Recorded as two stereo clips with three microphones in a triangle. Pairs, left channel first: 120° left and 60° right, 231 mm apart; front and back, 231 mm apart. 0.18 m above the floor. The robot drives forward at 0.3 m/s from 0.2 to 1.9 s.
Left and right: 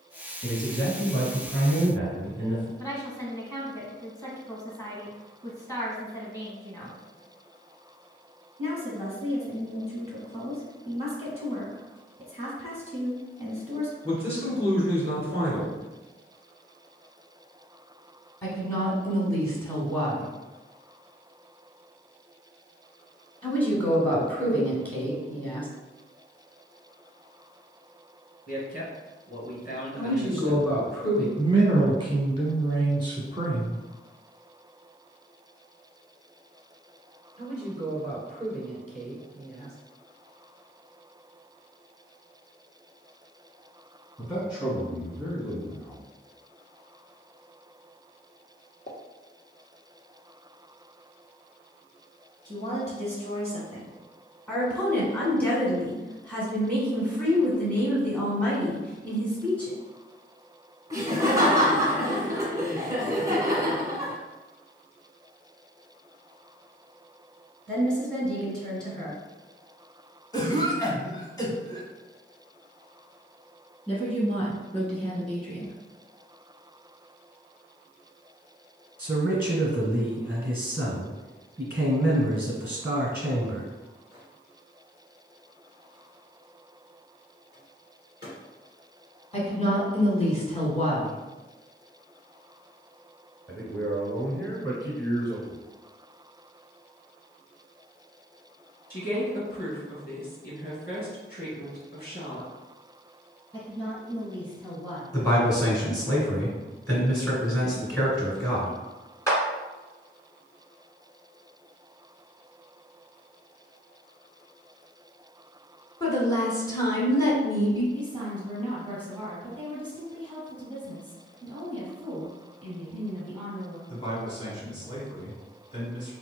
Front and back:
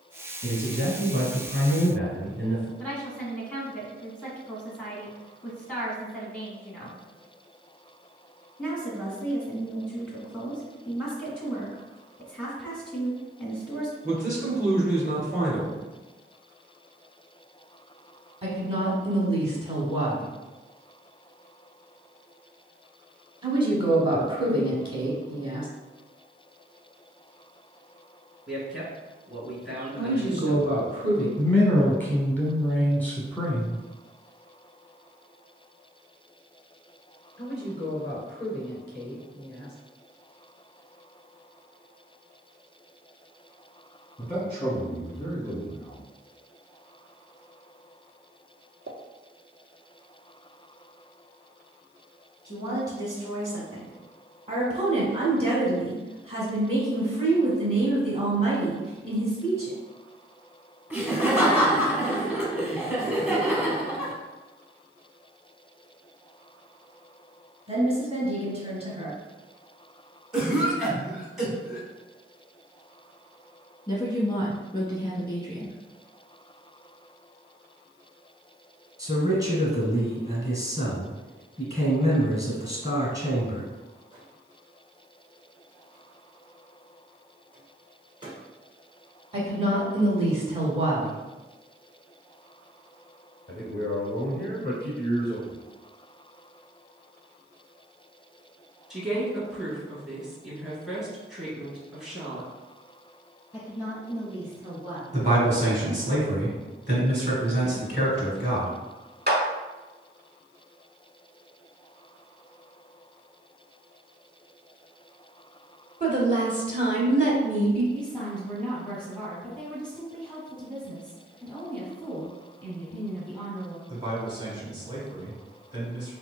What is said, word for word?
It is exactly like the primary method in the... But I shall send an account of it to the Spectacle Society with stars instead of names, you know. Now, said Leslie, as the meeting drew to a close, we must get to work. It's half past two, and the stores... But this conclusion is not final. I could not in the least tell why. How would you go about proving it, Kate? He asked. We have kept what we found. How would you go about proving? The Mineral Kingdom reigns supreme. How would you go about proving it, Kate? He asked. Without troubling you, very little now. He wanted to destroy something. Our opponent undoubtedly has been making free with the name of the Almighty in his speeches. Then Missus Van Degen turned to her. Never you mind, wrote the hand of Adrian. Sir Richard of the Lee and his son became members of the Star Chamber. I could not in the least tell why. I think we are alone here, but keep your ears open. She gave a proof of this in her first treatment of Charlotte. I could not in the least tell why. The Bible sanctions slavery, then it misrepresents the character of God. For the last time, let me. These signs were not works of art, but they were distinctly helpful to business, and only a fool, in the opinion of the honorable. The Bible sanctions slavery, then it misrepresents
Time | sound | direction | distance
0.4 | a man speaking | 175° right | 1.4 m
2.8 | a woman speaking | 80° left | 1.3 m
8.6 | a woman speaking | 85° left | 1.4 m
14.0 | a man speaking | 165° left | 1.7 m
18.4 | a woman speaking | straight behind | 1.1 m
23.4 | a woman speaking | 170° right | 1.0 m
28.5 | a man speaking | 95° left | 1.7 m
30.0 | a woman speaking | 175° right | 1.7 m
31.4 | a man speaking | 70° right | 1.0 m
37.4 | a woman speaking | 160° left | 1.6 m
44.2 | a man speaking | 75° left | 1.8 m
48.9 | a pop | 160° left | 0.8 m
52.5 | a woman speaking | 125° left | 1.1 m
54.5 | a woman speaking | 160° right | 1.2 m
60.9 | laughter | 110° right | 1.1 m
67.7 | a woman speaking | 155° right | 1.4 m
70.3 | a cough | 95° left | 1.2 m
73.9 | a woman speaking | 60° left | 1.5 m
79.0 | a man speaking | 125° right | 1.6 m
84.1 | a microwave | 120° left | 1.9 m
89.3 | a woman speaking | 150° left | 1.4 m
93.5 | a man speaking | 170° right | 1.9 m
98.9 | a woman speaking | 95° left | 1.6 m
103.5 | a woman speaking | 65° left | 2.0 m
105.1 | a man speaking | straight behind | 1.9 m
109.3 | a clap | 170° right | 1.1 m
116.0 | a woman speaking | straight behind | 1.2 m
117.9 | a woman speaking | 80° right | 1.5 m
123.9 | a man speaking | 150° left | 1.7 m